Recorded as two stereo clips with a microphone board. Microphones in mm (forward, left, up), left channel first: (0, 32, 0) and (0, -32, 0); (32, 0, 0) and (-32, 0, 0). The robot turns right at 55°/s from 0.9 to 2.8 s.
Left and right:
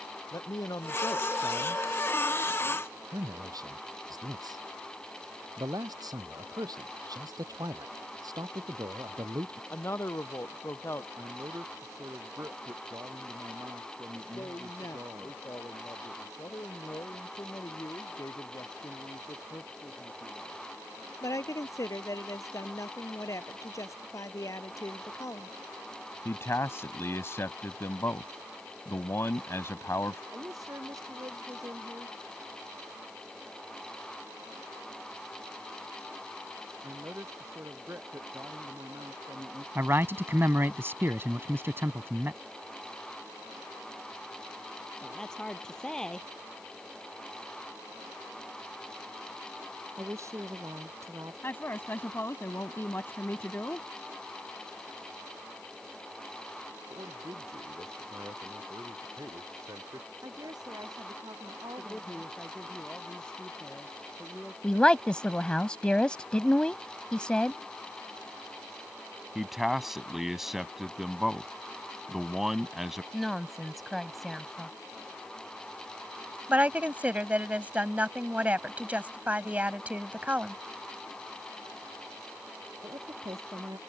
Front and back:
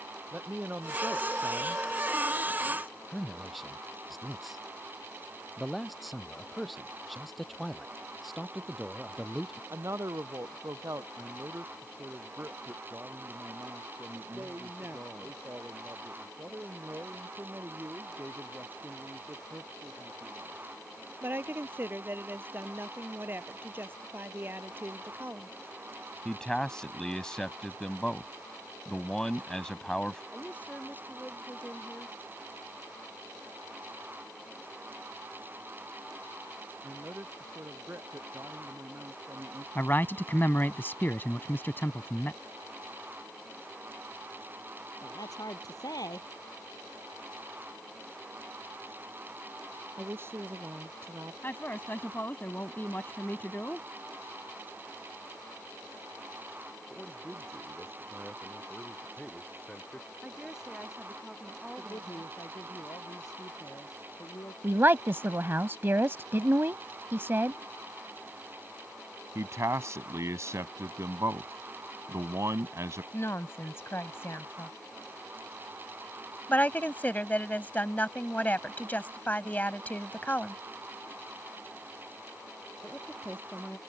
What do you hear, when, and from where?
0.3 s a man speaking: 115° left; by 1.8 s 165° left
3.1 s a man speaking: 90° right
9.7 s a woman speaking: 140° left
11.2 s a man speaking: 125° right
14.3 s a man speaking: 125° left
21.2 s a woman speaking: 125° left
26.2 s a man speaking: 75° left
30.3 s a woman speaking: 65° right
36.8 s a man speaking: 130° right
39.8 s a man speaking: 50° right
45.0 s a woman speaking: 10° left
50.0 s a woman speaking: 130° right
51.4 s a woman speaking: 50° left
56.9 s a man speaking: 80° right
60.2 s a woman speaking: 95° right
61.8 s a man speaking: 15° left
64.6 s a woman speaking: 155° left
69.3 s a man speaking: 175° right
73.1 s a woman speaking: straight ahead
76.5 s a woman speaking: 40° right
82.8 s a woman speaking: 75° right